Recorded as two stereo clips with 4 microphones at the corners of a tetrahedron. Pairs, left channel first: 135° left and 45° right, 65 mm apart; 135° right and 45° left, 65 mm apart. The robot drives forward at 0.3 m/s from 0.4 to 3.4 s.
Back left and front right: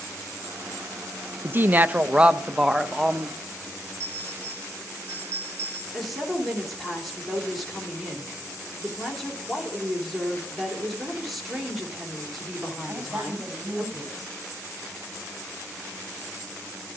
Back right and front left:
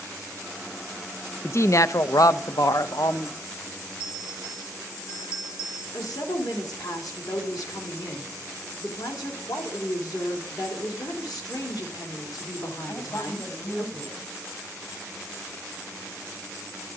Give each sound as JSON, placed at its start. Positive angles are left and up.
{"t": 1.4, "sound": "a woman speaking", "azimuth_deg": -95, "distance_m": 0.5}
{"t": 4.0, "sound": "a bell", "azimuth_deg": -95, "distance_m": 5.0}
{"t": 5.9, "sound": "a woman speaking", "azimuth_deg": -135, "distance_m": 3.0}
{"t": 12.9, "sound": "a woman speaking", "azimuth_deg": -110, "distance_m": 5.5}